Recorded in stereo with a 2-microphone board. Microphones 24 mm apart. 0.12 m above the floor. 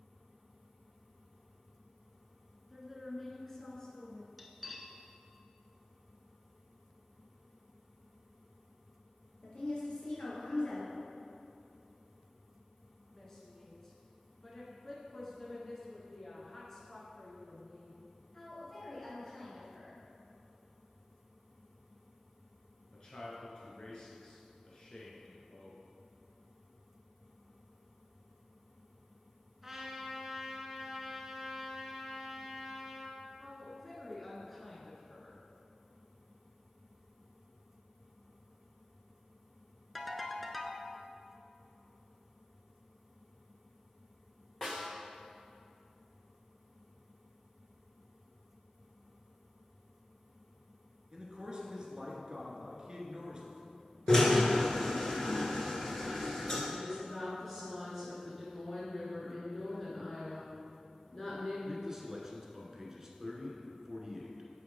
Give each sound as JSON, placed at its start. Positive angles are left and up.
{"t": 2.7, "sound": "a woman speaking", "side_deg": -10, "distance_m": 1.2}
{"t": 4.4, "sound": "cutlery clinking", "side_deg": 0, "distance_m": 0.7}
{"t": 9.4, "sound": "a woman speaking", "side_deg": 50, "distance_m": 2.5}
{"t": 13.1, "sound": "a woman speaking", "side_deg": 15, "distance_m": 1.6}
{"t": 18.3, "sound": "a woman speaking", "side_deg": 15, "distance_m": 2.5}
{"t": 22.9, "sound": "a man speaking", "side_deg": 35, "distance_m": 1.5}
{"t": 29.6, "sound": "a trumpet", "side_deg": -15, "distance_m": 1.1}
{"t": 33.4, "sound": "a woman speaking", "side_deg": 10, "distance_m": 1.2}
{"t": 40.0, "sound": "a ringtone", "side_deg": -5, "distance_m": 0.7}
{"t": 44.6, "sound": "a snare drum", "side_deg": 5, "distance_m": 1.8}
{"t": 51.1, "sound": "a man speaking", "side_deg": -30, "distance_m": 1.3}
{"t": 54.1, "sound": "a drill", "side_deg": 30, "distance_m": 1.7}
{"t": 56.7, "sound": "a woman speaking", "side_deg": 5, "distance_m": 1.7}
{"t": 61.6, "sound": "a man speaking", "side_deg": -20, "distance_m": 1.1}